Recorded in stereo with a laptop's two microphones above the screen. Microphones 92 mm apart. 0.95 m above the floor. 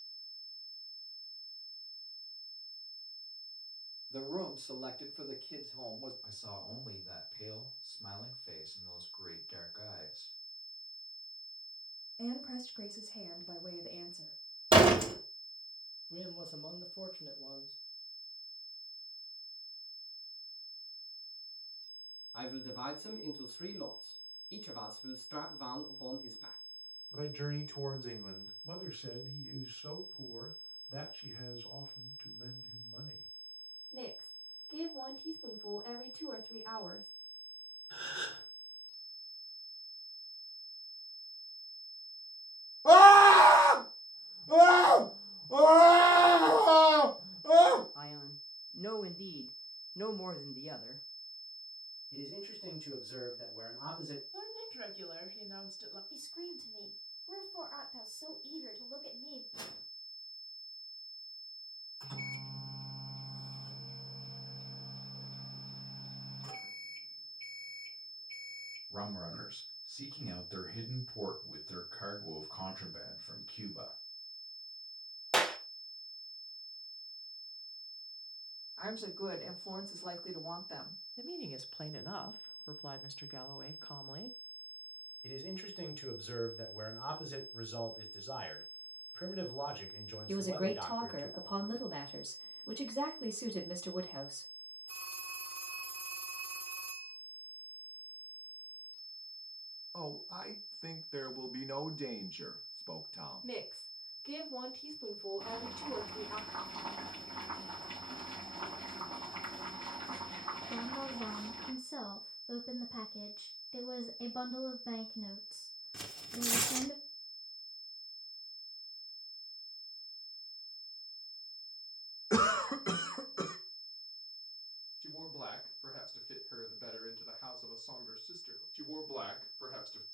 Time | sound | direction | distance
4.1 | a man speaking | 55° right (ahead or behind) | 1.6 m
6.2 | a man speaking | 50° left (ahead or behind) | 1.6 m
12.2 | a woman speaking | 30° left (ahead or behind) | 0.9 m
14.7 | a door slam | 80° right | 1.3 m
16.1 | a man speaking | 80° left | 1.2 m
22.3 | a man speaking | centre (ahead or behind) | 4 m
27.1 | a man speaking | 10° right (ahead or behind) | 3 m
28.6 | a man speaking | 25° right (ahead or behind) | 2.5 m
33.9 | a woman speaking | 20° right (ahead or behind) | 3 m
37.9 | a gasp | 5° right (ahead or behind) | 4.5 m
42.9 | a scream | 30° left (ahead or behind) | 1.4 m
48.0 | a man speaking | 30° left (ahead or behind) | 0.6 m
52.1 | a man speaking | 25° left (ahead or behind) | 2.5 m
54.3 | a woman speaking | 65° right (ahead or behind) | 1.6 m
56.1 | a woman speaking | 25° right (ahead or behind) | 4 m
59.5 | a whoosh | 50° left (ahead or behind) | 1.0 m
62.0 | a microwave | 45° right (ahead or behind) | 3.5 m
68.9 | a man speaking | 30° right (ahead or behind) | 3 m
75.3 | a clap | 5° left (ahead or behind) | 0.6 m
78.8 | a woman speaking | 30° right (ahead or behind) | 1.9 m
81.2 | a woman speaking | 5° left (ahead or behind) | 0.9 m
85.2 | a man speaking | 15° left (ahead or behind) | 1.3 m
90.3 | a woman speaking | 50° right (ahead or behind) | 1.7 m
94.9 | a phone ringing | 15° right (ahead or behind) | 4 m
99.9 | a man speaking | 25° right (ahead or behind) | 0.9 m
103.4 | a woman speaking | 10° left (ahead or behind) | 1.6 m
105.4 | boiling | 60° right (ahead or behind) | 1.4 m
110.7 | a woman speaking | 25° left (ahead or behind) | 0.5 m
115.9 | tearing paper | centre (ahead or behind) | 1.0 m
122.3 | a cough | 35° left (ahead or behind) | 0.7 m
125.0 | a man speaking | 25° left (ahead or behind) | 1.3 m
128.7 | a man speaking | 10° right (ahead or behind) | 4 m